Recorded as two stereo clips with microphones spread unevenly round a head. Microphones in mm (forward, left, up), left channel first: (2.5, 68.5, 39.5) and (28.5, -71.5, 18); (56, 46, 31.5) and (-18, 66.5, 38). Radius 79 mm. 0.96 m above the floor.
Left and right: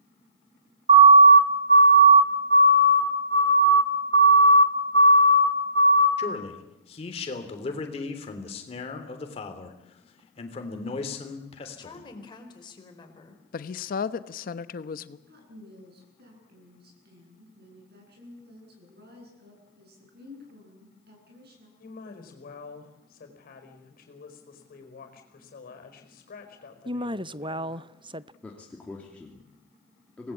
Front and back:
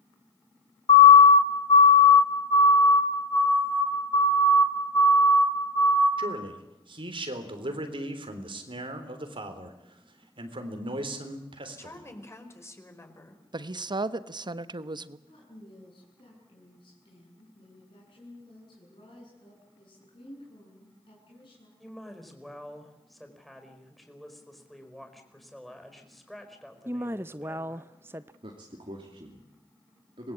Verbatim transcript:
Surely he shall deliver thee from the snare of the fowler and from the noisome pestilence. Charming countess, you remember. But he saw that the senator was... Cotton mills, factories, and manufacturing plants would rise up as the green corn after a shower. You might as well, said Patty, and she listlessly watched Priscilla as she scratched out the You might as well, said... That's the question.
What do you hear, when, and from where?
0.9 s a siren: 35° right, 3 m; by 6.1 s 90° right, 5.5 m
6.2 s a man speaking: 160° left, 3.5 m
11.7 s a woman speaking: 40° left, 4.5 m
13.5 s a woman speaking: 135° left, 1.1 m
15.3 s a woman speaking: 60° right, 9.5 m
21.8 s a woman speaking: 70° left, 5 m
26.9 s a woman speaking: 130° right, 0.6 m
28.4 s a man speaking: 175° right, 3 m